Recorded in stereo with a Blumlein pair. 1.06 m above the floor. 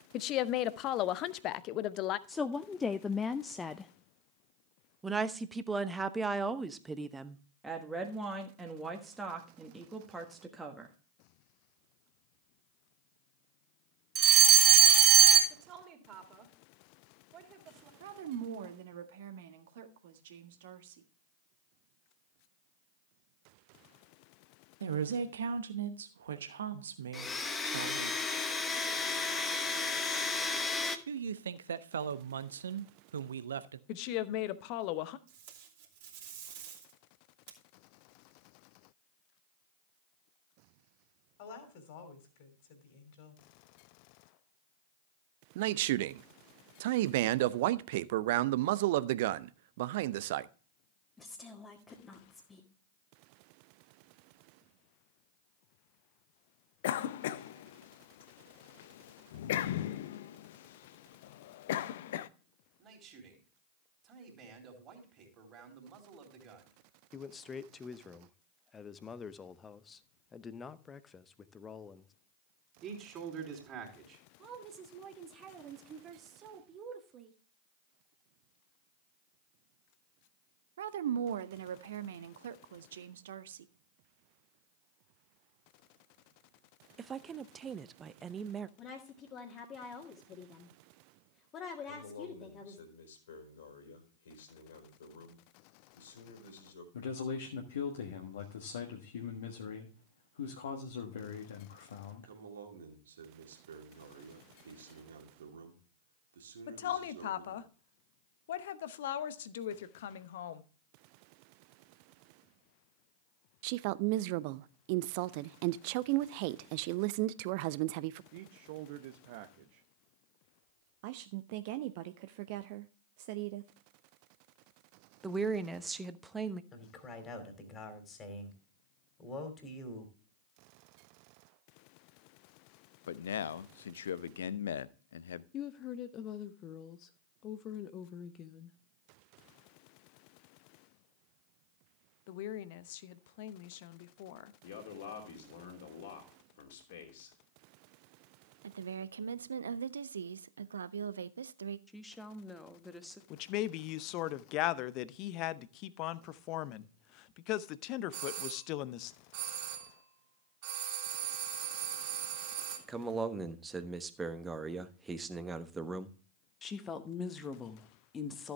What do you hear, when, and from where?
0.1 s a woman speaking: 35° left, 0.7 m
2.3 s a woman speaking: 15° left, 0.5 m
5.0 s a woman speaking: 15° right, 0.9 m
7.6 s a woman speaking: 10° right, 1.5 m
14.2 s a fire alarm: 30° right, 3.5 m
15.5 s a woman speaking: 30° right, 3 m
18.0 s a woman speaking: 55° right, 1.6 m
24.8 s a woman speaking: 65° right, 0.9 m
27.1 s a blender: 15° left, 1.1 m
31.1 s a man speaking: 65° right, 0.6 m
33.9 s a woman speaking: 45° left, 0.8 m
35.3 s tape being pulled: 50° right, 3 m
41.4 s a woman speaking: 50° left, 3 m
45.5 s a man speaking: 50° right, 0.6 m
51.2 s a woman speaking: 15° left, 1.9 m
56.8 s a cough: 55° left, 0.7 m
62.8 s a man speaking: 30° right, 3.5 m
67.1 s a man speaking: 20° left, 0.8 m
72.8 s a man speaking: 30° right, 3.5 m
74.4 s a woman speaking: 30° right, 1.4 m
80.8 s a woman speaking: 60° right, 0.8 m
87.0 s a woman speaking: 20° right, 0.6 m
88.8 s a woman speaking: 30° left, 2 m
91.8 s a man speaking: 65° left, 4 m
96.9 s a man speaking: 65° left, 1.4 m
102.2 s a man speaking: 65° right, 2 m
106.7 s a woman speaking: 60° left, 0.9 m
113.6 s a woman speaking: 45° right, 0.5 m
118.3 s a man speaking: 50° right, 0.9 m
121.0 s a woman speaking: 50° right, 0.6 m
125.2 s a woman speaking: 15° right, 1.0 m
126.7 s a man speaking: 25° left, 2.5 m
133.1 s a man speaking: 65° left, 0.5 m
135.5 s a woman speaking: 35° left, 0.7 m
142.3 s a woman speaking: 50° left, 0.8 m
144.6 s a man speaking: 55° left, 3 m
148.6 s a woman speaking: 70° right, 0.5 m
151.9 s a woman speaking: 5° left, 1.4 m
153.3 s a man speaking: 40° left, 0.7 m
158.1 s a doorbell: 45° right, 2.5 m
162.9 s a man speaking: 15° right, 1.1 m
166.6 s a woman speaking: 20° left, 1.4 m